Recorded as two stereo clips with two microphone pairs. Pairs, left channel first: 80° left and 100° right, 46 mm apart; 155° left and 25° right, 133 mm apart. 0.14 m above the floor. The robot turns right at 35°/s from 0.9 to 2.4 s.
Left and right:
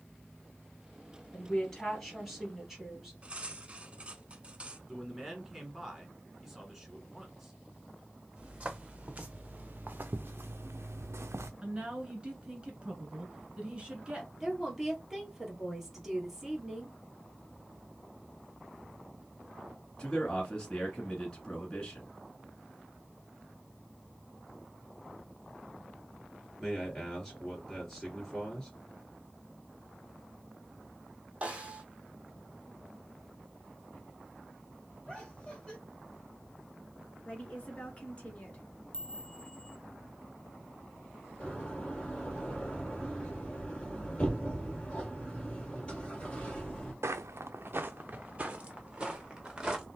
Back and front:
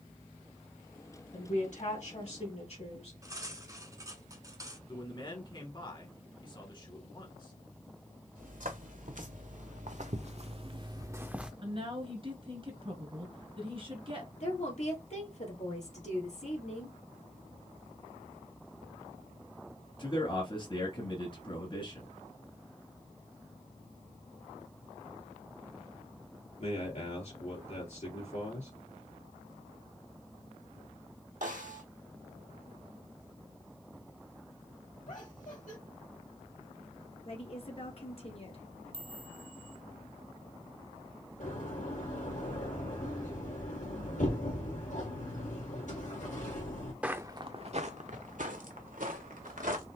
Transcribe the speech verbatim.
And we attach our signatures. So when the man came by, he saw the shoe at once. And now he did think it probable that he should get... There won't be a thing for the boys to do this evening. To their office they are committed to prohibition. May I ask what that signifies? Lady Isabel continued.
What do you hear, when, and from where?
1.3 s a woman speaking: 135° left, 3 m; by 3.1 s 175° left, 3 m
3.2 s cutlery clinking: 65° right, 0.8 m
4.9 s a man speaking: 175° left, 1.6 m
8.4 s footsteps: 35° right, 1.6 m; by 11.5 s 115° right, 0.6 m
11.6 s a woman speaking: 45° right, 1.8 m
14.4 s a woman speaking: 175° left, 3 m
20.0 s a man speaking: 140° left, 1.6 m
26.6 s a man speaking: 160° left, 3 m
31.4 s a snare drum: 40° right, 1.1 m
35.1 s laughter: 145° left, 3 m
37.2 s a woman speaking: 130° left, 1.6 m
38.9 s a chime: 10° left, 0.8 m
41.4 s a door slam: 145° left, 2.5 m
47.0 s footsteps: 110° right, 0.6 m; by 49.9 s 25° right, 2 m